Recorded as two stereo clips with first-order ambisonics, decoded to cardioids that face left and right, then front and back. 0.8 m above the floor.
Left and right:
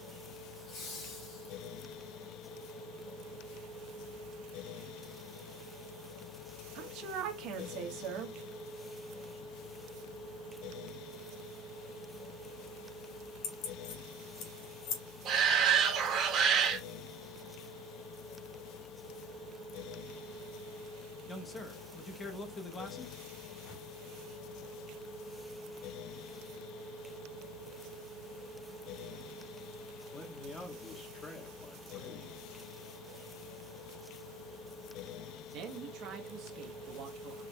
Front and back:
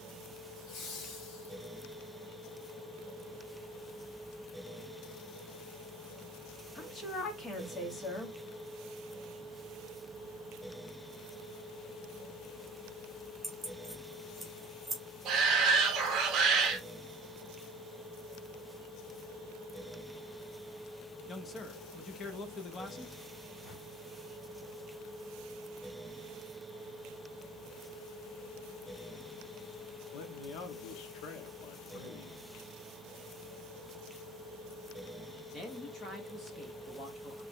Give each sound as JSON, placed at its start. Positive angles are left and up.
{"t": 0.6, "sound": "laughter", "azimuth_deg": 40, "distance_m": 2.5}
{"t": 6.8, "sound": "a woman speaking", "azimuth_deg": -70, "distance_m": 1.4}
{"t": 13.4, "sound": "keys jangling", "azimuth_deg": 95, "distance_m": 1.9}
{"t": 15.2, "sound": "a shout", "azimuth_deg": -125, "distance_m": 1.1}
{"t": 21.3, "sound": "a man speaking", "azimuth_deg": 35, "distance_m": 0.7}
{"t": 23.6, "sound": "a whoosh", "azimuth_deg": 50, "distance_m": 3.0}
{"t": 30.1, "sound": "a man speaking", "azimuth_deg": 20, "distance_m": 1.2}
{"t": 35.5, "sound": "a man speaking", "azimuth_deg": -65, "distance_m": 0.8}